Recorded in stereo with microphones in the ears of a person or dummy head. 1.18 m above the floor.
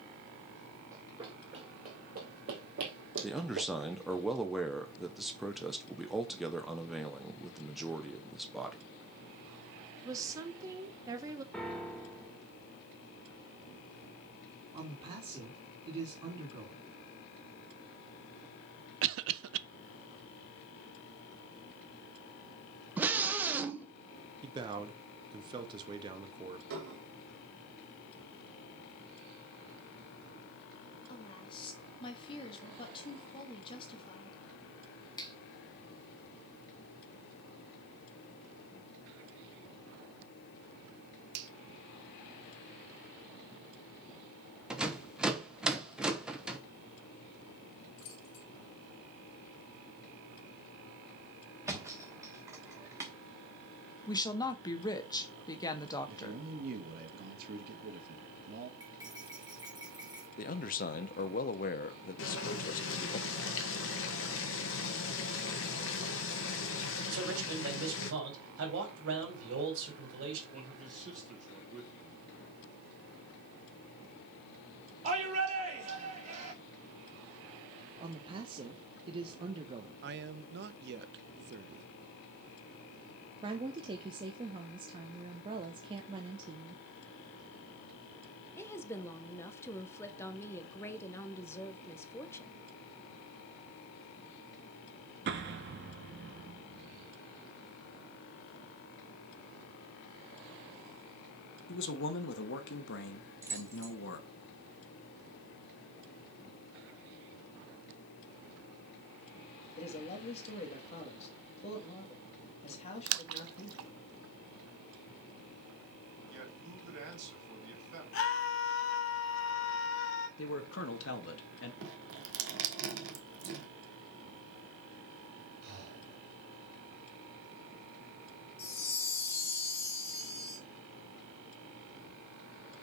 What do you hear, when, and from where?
0.9 s running footsteps: 20° right (ahead or behind), 2.5 m; by 3.7 s 70° right (ahead or behind), 3.5 m
3.2 s a man speaking: centre (ahead or behind), 0.7 m
10.1 s a woman speaking: 20° right (ahead or behind), 0.9 m
11.5 s a piano: 5° left (ahead or behind), 1.1 m
14.7 s a man speaking: 30° right (ahead or behind), 3 m
19.0 s a cough: 75° right (ahead or behind), 0.7 m
23.0 s a scream: 5° right (ahead or behind), 0.7 m
24.4 s a man speaking: 25° right (ahead or behind), 0.7 m
26.7 s dishes clattering: 85° right, 3 m
31.1 s a woman speaking: 30° left (ahead or behind), 1.5 m
35.2 s a finger snap: 25° left (ahead or behind), 1.0 m
41.3 s a finger snap: 65° right (ahead or behind), 0.7 m
44.7 s a rattle: 5° right (ahead or behind), 1.0 m
48.0 s keys jangling: 70° left (ahead or behind), 1.9 m
51.6 s a thud: 15° right (ahead or behind), 1.4 m
54.1 s a woman speaking: 20° left (ahead or behind), 0.8 m
56.1 s a man speaking: 55° right (ahead or behind), 1.4 m
58.8 s cutlery clinking: 20° right (ahead or behind), 1.1 m
60.4 s a man speaking: 45° left (ahead or behind), 0.7 m
62.2 s boiling: 65° left (ahead or behind), 1.5 m
67.1 s a man speaking: 75° right (ahead or behind), 3.5 m
70.5 s a man speaking: 40° right (ahead or behind), 1.9 m
75.0 s a shout: 40° right (ahead or behind), 2 m
78.0 s a man speaking: 30° right (ahead or behind), 0.9 m
80.0 s a man speaking: 55° right (ahead or behind), 0.7 m
83.4 s a woman speaking: 25° right (ahead or behind), 0.7 m
88.6 s a woman speaking: 15° left (ahead or behind), 0.9 m
95.3 s an explosion: 55° right (ahead or behind), 1.0 m
101.7 s a man speaking: 70° left (ahead or behind), 1.1 m
103.4 s keys jangling: 10° right (ahead or behind), 0.9 m
109.8 s a man speaking: 40° left (ahead or behind), 2 m
113.1 s a splash: 85° right, 0.7 m
116.3 s a man speaking: 70° right (ahead or behind), 3 m
118.1 s a scream: 75° left (ahead or behind), 1.3 m
120.4 s a man speaking: 70° left (ahead or behind), 1.5 m
121.8 s dripping: 75° right (ahead or behind), 1.4 m
125.6 s breathing: 70° right (ahead or behind), 3 m
128.6 s a chime: 10° left (ahead or behind), 0.9 m